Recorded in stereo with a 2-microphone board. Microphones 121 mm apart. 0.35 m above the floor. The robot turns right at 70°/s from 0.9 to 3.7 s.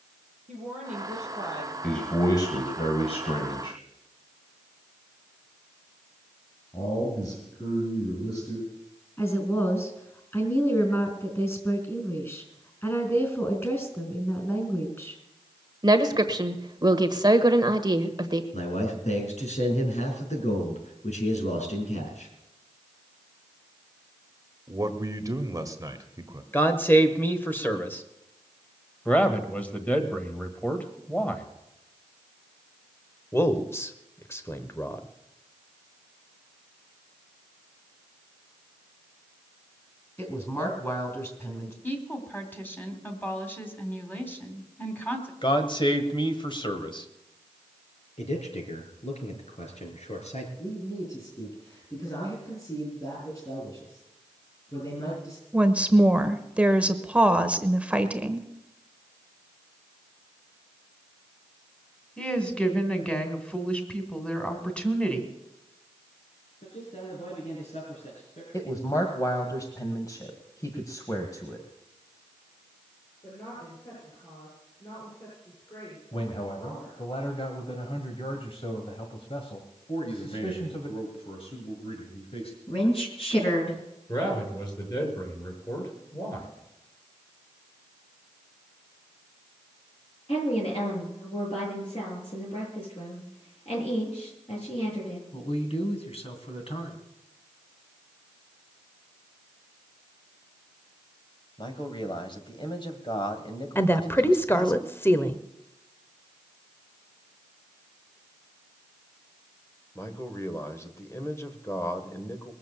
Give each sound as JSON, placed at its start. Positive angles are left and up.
{"t": 0.5, "sound": "a woman speaking", "azimuth_deg": -85, "distance_m": 8.0}
{"t": 1.8, "sound": "a man speaking", "azimuth_deg": 5, "distance_m": 2.5}
{"t": 6.7, "sound": "a man speaking", "side_deg": 30, "distance_m": 7.0}
{"t": 9.2, "sound": "a woman speaking", "side_deg": 20, "distance_m": 4.5}
{"t": 15.8, "sound": "a woman speaking", "side_deg": -35, "distance_m": 1.4}
{"t": 18.5, "sound": "a man speaking", "side_deg": 75, "distance_m": 4.5}
{"t": 24.7, "sound": "a man speaking", "side_deg": -30, "distance_m": 1.6}
{"t": 26.5, "sound": "a man speaking", "side_deg": 15, "distance_m": 1.2}
{"t": 29.1, "sound": "a man speaking", "side_deg": 10, "distance_m": 1.8}
{"t": 33.3, "sound": "a man speaking", "side_deg": 20, "distance_m": 1.1}
{"t": 40.2, "sound": "a woman speaking", "side_deg": 20, "distance_m": 4.0}
{"t": 41.8, "sound": "a woman speaking", "side_deg": 15, "distance_m": 2.5}
{"t": 45.4, "sound": "a man speaking", "side_deg": 45, "distance_m": 1.8}
{"t": 48.2, "sound": "a man speaking", "side_deg": 65, "distance_m": 4.5}
{"t": 50.6, "sound": "a man speaking", "side_deg": 30, "distance_m": 7.5}
{"t": 55.5, "sound": "a woman speaking", "side_deg": -10, "distance_m": 1.0}
{"t": 62.2, "sound": "a woman speaking", "side_deg": 10, "distance_m": 2.5}
{"t": 66.6, "sound": "a man speaking", "side_deg": 70, "distance_m": 5.0}
{"t": 68.5, "sound": "a woman speaking", "side_deg": 30, "distance_m": 1.5}
{"t": 73.2, "sound": "a woman speaking", "side_deg": 40, "distance_m": 7.5}
{"t": 76.1, "sound": "a man speaking", "side_deg": 50, "distance_m": 2.0}
{"t": 79.9, "sound": "a man speaking", "side_deg": 55, "distance_m": 2.5}
{"t": 82.7, "sound": "a woman speaking", "side_deg": 50, "distance_m": 4.0}
{"t": 84.1, "sound": "a man speaking", "side_deg": 35, "distance_m": 5.0}
{"t": 90.3, "sound": "a woman speaking", "side_deg": 55, "distance_m": 9.0}
{"t": 95.3, "sound": "a man speaking", "side_deg": 55, "distance_m": 3.0}
{"t": 101.6, "sound": "a man speaking", "side_deg": 40, "distance_m": 1.9}
{"t": 103.8, "sound": "a woman speaking", "side_deg": 20, "distance_m": 0.8}
{"t": 110.0, "sound": "a man speaking", "side_deg": 25, "distance_m": 1.5}